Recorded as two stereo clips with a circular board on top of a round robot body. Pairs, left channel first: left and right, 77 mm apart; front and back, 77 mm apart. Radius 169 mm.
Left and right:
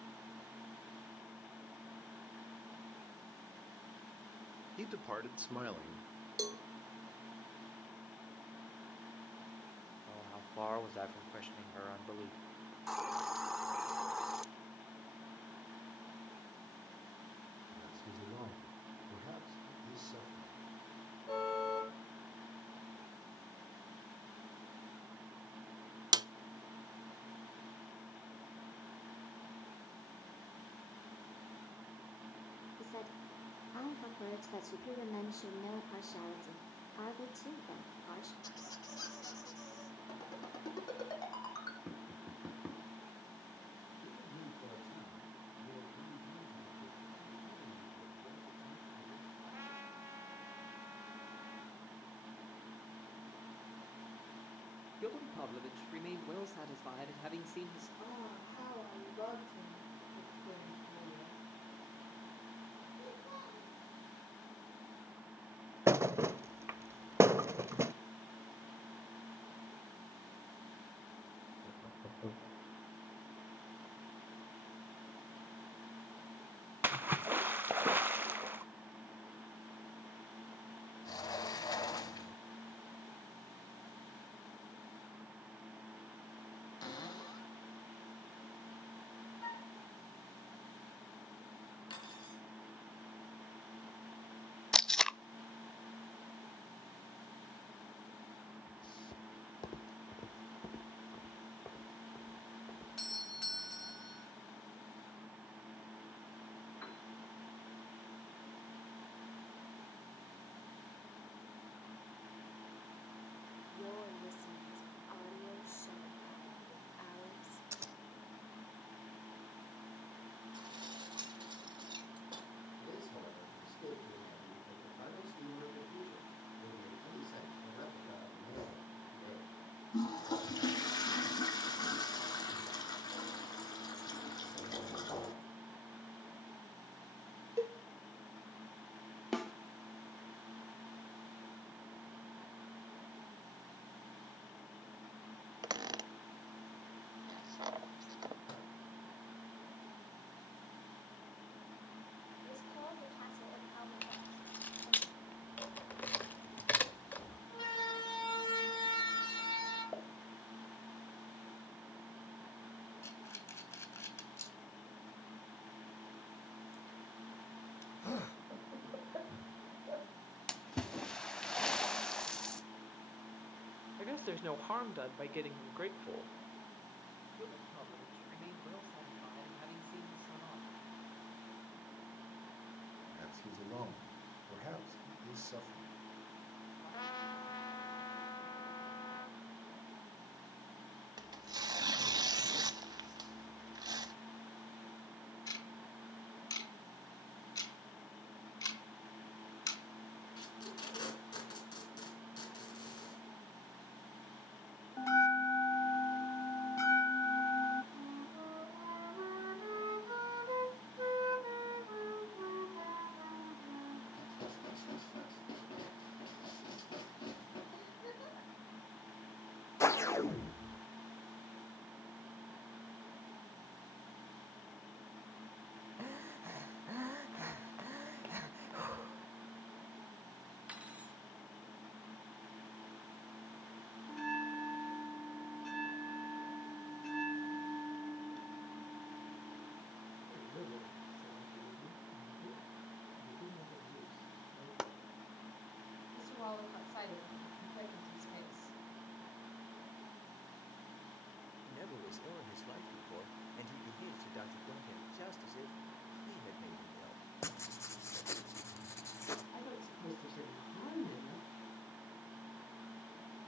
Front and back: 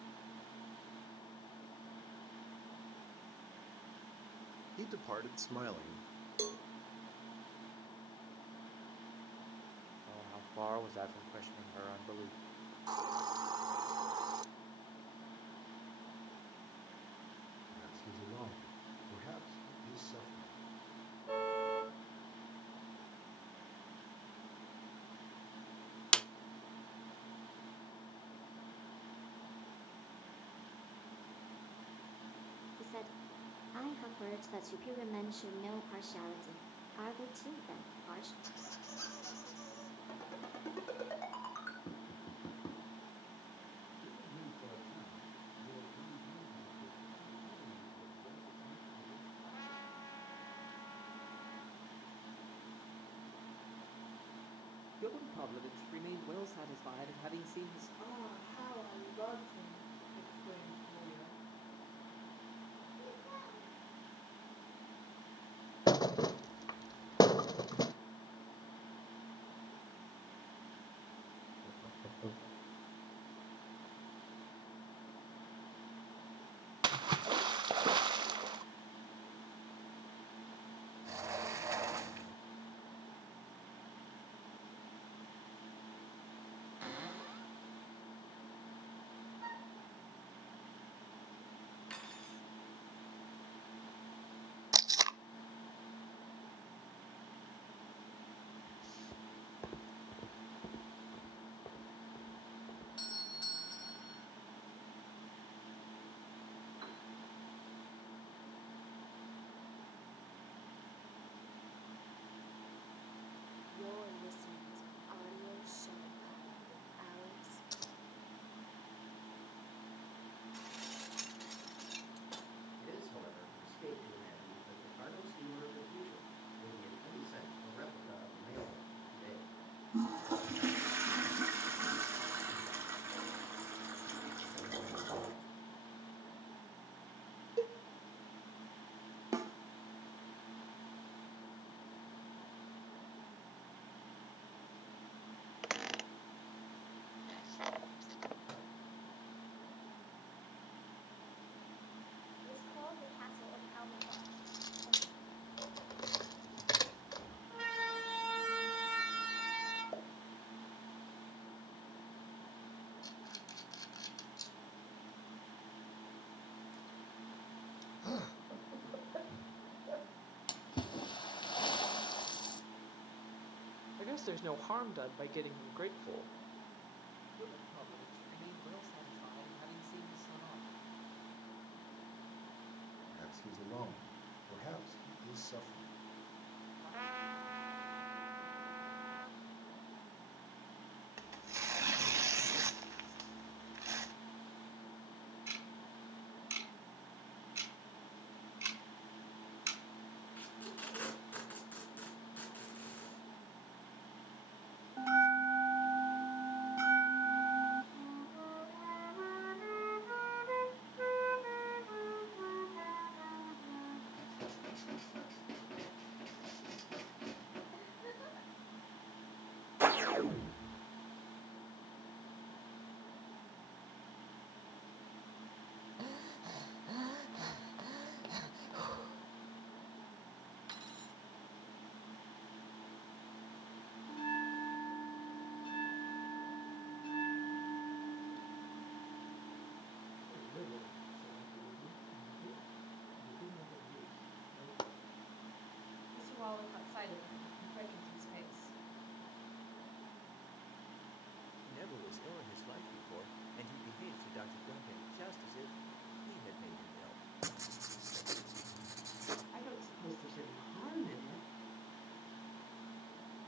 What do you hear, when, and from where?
4.8 s a man speaking: 170° right, 1.3 m; by 6.1 s 130° right, 1.0 m
6.4 s a cowbell: 125° right, 1.4 m
10.1 s a man speaking: 165° left, 1.1 m
12.7 s a hiss: 175° right, 0.7 m
17.7 s a man speaking: 100° right, 3 m
21.3 s a car horn: 110° left, 9 m
26.1 s a snare drum: 75° right, 0.7 m
32.8 s a woman speaking: 95° left, 1.8 m
38.4 s a squeak: 55° left, 8.5 m
40.1 s a ringtone: 60° left, 10 m
41.9 s tapping: 10° right, 3 m
44.0 s a man speaking: 65° left, 8 m
49.4 s a trumpet: 35° right, 3 m
55.0 s a man speaking: straight behind, 1.8 m
58.0 s a woman speaking: 55° left, 9.5 m
63.0 s a child speaking: 55° left, 10 m
65.9 s a thud: 35° right, 0.6 m
71.6 s laughter: 65° left, 1.3 m
76.8 s a splash: 155° right, 0.8 m
81.0 s a sliding door: 130° left, 0.5 m
86.8 s a cupboard door: 115° left, 4 m
89.4 s a flute: 140° left, 3 m
91.9 s cutlery clinking: 80° left, 5.5 m
94.7 s tape being pulled: 170° left, 0.6 m
98.7 s footsteps: 95° left, 1.0 m; by 102.9 s 10° left, 2 m
103.0 s a doorbell: 5° left, 6 m
106.8 s a piano: 155° left, 3 m
113.7 s a woman speaking: 140° left, 2.5 m
117.7 s scissors: 35° right, 1.0 m
120.5 s dishes clattering: 90° right, 2.5 m
122.8 s a man speaking: 110° left, 8 m
128.5 s knocking: 55° left, 8.5 m
129.9 s a toilet flushing: 120° left, 2 m
134.5 s knocking: 130° left, 2.5 m
137.6 s a cowbell: 145° right, 1.5 m
139.3 s a snare drum: 175° left, 1.0 m
145.6 s a squeak: 95° right, 0.6 m
148.5 s a microwave: 100° left, 5 m
152.4 s a woman speaking: 70° left, 4 m
154.0 s keys jangling: 25° left, 1.5 m
157.5 s a siren: 100° left, 7 m; by 159.8 s 105° left, 8.5 m
159.9 s a pop: 30° left, 3 m
163.0 s breathing: 35° left, 2 m
168.5 s laughter: 130° right, 2.5 m
170.5 s a splash: 10° left, 1.6 m
174.0 s a woman speaking: 150° right, 1.6 m
177.4 s a man speaking: 155° right, 2.5 m
183.1 s a man speaking: 40° right, 3.5 m
186.8 s a trumpet: 120° left, 0.7 m
191.2 s tearing paper: 125° right, 0.7 m
195.5 s ticking: 125° left, 3.5 m
200.4 s tape being pulled: 70° left, 4 m
205.0 s a bell: 135° left, 0.8 m
207.9 s a flute: 115° right, 2 m
214.1 s dishes clattering: 90° left, 6 m
217.7 s a giggle: 65° left, 5 m
219.8 s a whoosh: 130° left, 1.0 m
226.0 s breathing: 150° right, 0.9 m
230.7 s cutlery clinking: 165° right, 2 m
234.1 s a bell: 5° left, 1.6 m
240.2 s a man speaking: 60° left, 9 m
244.8 s chopping: 10° right, 1.2 m
246.1 s a woman speaking: 130° left, 5 m
251.7 s a man speaking: 50° left, 1.5 m
257.4 s writing: 140° left, 1.8 m
259.5 s a woman speaking: 80° left, 4 m